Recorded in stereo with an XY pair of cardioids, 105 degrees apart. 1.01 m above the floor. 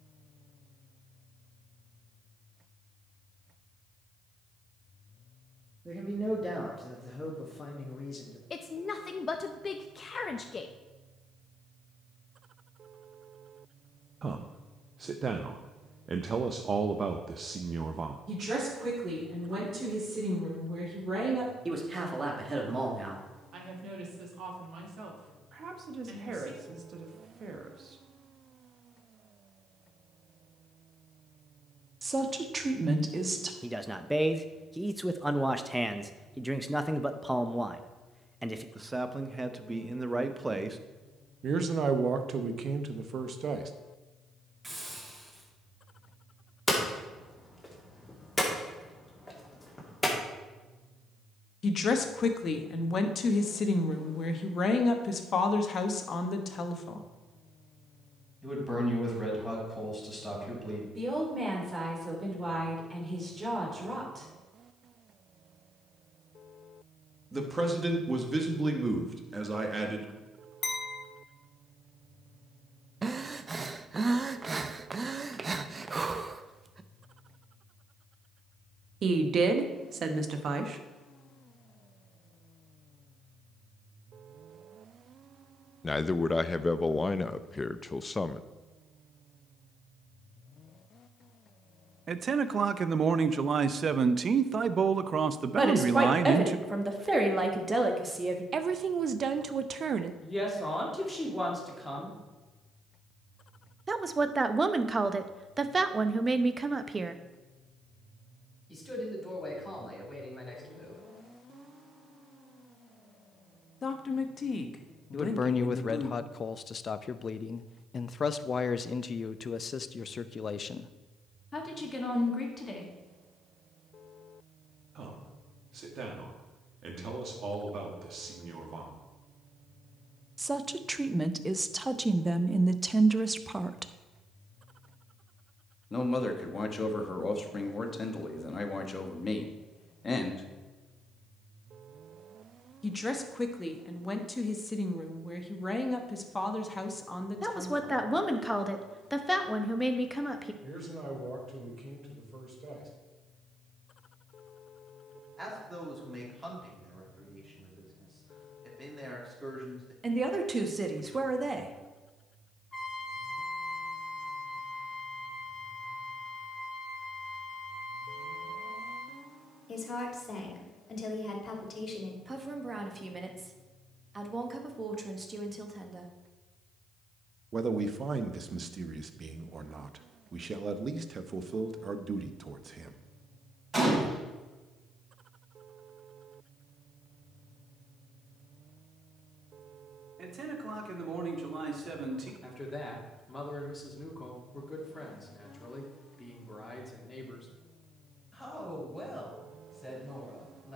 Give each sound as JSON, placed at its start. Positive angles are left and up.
{"t": 5.8, "sound": "a man speaking", "azimuth_deg": -20, "distance_m": 1.6}
{"t": 8.5, "sound": "a woman speaking", "azimuth_deg": 35, "distance_m": 0.6}
{"t": 14.2, "sound": "a man speaking", "azimuth_deg": -40, "distance_m": 0.6}
{"t": 18.3, "sound": "a woman speaking", "azimuth_deg": -45, "distance_m": 3.5}
{"t": 21.6, "sound": "a man speaking", "azimuth_deg": -30, "distance_m": 2.0}
{"t": 23.5, "sound": "a woman speaking", "azimuth_deg": -70, "distance_m": 2.5}
{"t": 25.5, "sound": "a woman speaking", "azimuth_deg": -50, "distance_m": 1.0}
{"t": 32.0, "sound": "a woman speaking", "azimuth_deg": -30, "distance_m": 1.3}
{"t": 33.6, "sound": "a man speaking", "azimuth_deg": -5, "distance_m": 0.5}
{"t": 38.8, "sound": "a man speaking", "azimuth_deg": -15, "distance_m": 0.8}
{"t": 41.4, "sound": "a man speaking", "azimuth_deg": -50, "distance_m": 0.8}
{"t": 44.6, "sound": "a hiss", "azimuth_deg": -20, "distance_m": 3.5}
{"t": 46.7, "sound": "hammering", "azimuth_deg": 10, "distance_m": 2.5}
{"t": 51.6, "sound": "a woman speaking", "azimuth_deg": 50, "distance_m": 1.1}
{"t": 58.4, "sound": "a man speaking", "azimuth_deg": 5, "distance_m": 4.5}
{"t": 61.0, "sound": "a woman speaking", "azimuth_deg": -30, "distance_m": 3.0}
{"t": 67.3, "sound": "a man speaking", "azimuth_deg": -20, "distance_m": 1.6}
{"t": 70.6, "sound": "a clink", "azimuth_deg": 40, "distance_m": 1.6}
{"t": 73.0, "sound": "breathing", "azimuth_deg": -25, "distance_m": 0.6}
{"t": 79.0, "sound": "a woman speaking", "azimuth_deg": -50, "distance_m": 1.1}
{"t": 85.8, "sound": "a man speaking", "azimuth_deg": 20, "distance_m": 0.5}
{"t": 92.1, "sound": "a man speaking", "azimuth_deg": -45, "distance_m": 0.5}
{"t": 95.6, "sound": "a woman speaking", "azimuth_deg": -20, "distance_m": 1.5}
{"t": 98.5, "sound": "a woman speaking", "azimuth_deg": -50, "distance_m": 0.5}
{"t": 100.2, "sound": "a woman speaking", "azimuth_deg": 5, "distance_m": 2.0}
{"t": 103.9, "sound": "a woman speaking", "azimuth_deg": -25, "distance_m": 0.7}
{"t": 108.7, "sound": "a man speaking", "azimuth_deg": 15, "distance_m": 3.5}
{"t": 113.8, "sound": "a woman speaking", "azimuth_deg": 40, "distance_m": 1.1}
{"t": 115.1, "sound": "a man speaking", "azimuth_deg": 40, "distance_m": 0.5}
{"t": 121.5, "sound": "a woman speaking", "azimuth_deg": 30, "distance_m": 1.9}
{"t": 125.0, "sound": "a man speaking", "azimuth_deg": -60, "distance_m": 2.0}
{"t": 130.4, "sound": "a woman speaking", "azimuth_deg": -15, "distance_m": 0.6}
{"t": 135.9, "sound": "a man speaking", "azimuth_deg": 30, "distance_m": 1.2}
{"t": 142.8, "sound": "a woman speaking", "azimuth_deg": 15, "distance_m": 1.2}
{"t": 147.4, "sound": "a woman speaking", "azimuth_deg": 5, "distance_m": 1.0}
{"t": 150.6, "sound": "a man speaking", "azimuth_deg": -35, "distance_m": 4.5}
{"t": 155.4, "sound": "a man speaking", "azimuth_deg": -15, "distance_m": 3.0}
{"t": 160.0, "sound": "a woman speaking", "azimuth_deg": -30, "distance_m": 1.4}
{"t": 162.7, "sound": "a trumpet", "azimuth_deg": 20, "distance_m": 2.5}
{"t": 169.7, "sound": "a woman speaking", "azimuth_deg": 45, "distance_m": 2.0}
{"t": 172.2, "sound": "a woman speaking", "azimuth_deg": -30, "distance_m": 1.2}
{"t": 177.5, "sound": "a man speaking", "azimuth_deg": -40, "distance_m": 0.8}
{"t": 183.7, "sound": "a gunshot", "azimuth_deg": -20, "distance_m": 4.5}
{"t": 190.2, "sound": "a man speaking", "azimuth_deg": -45, "distance_m": 2.0}
{"t": 192.4, "sound": "a man speaking", "azimuth_deg": 20, "distance_m": 2.0}
{"t": 198.3, "sound": "a woman speaking", "azimuth_deg": 10, "distance_m": 4.0}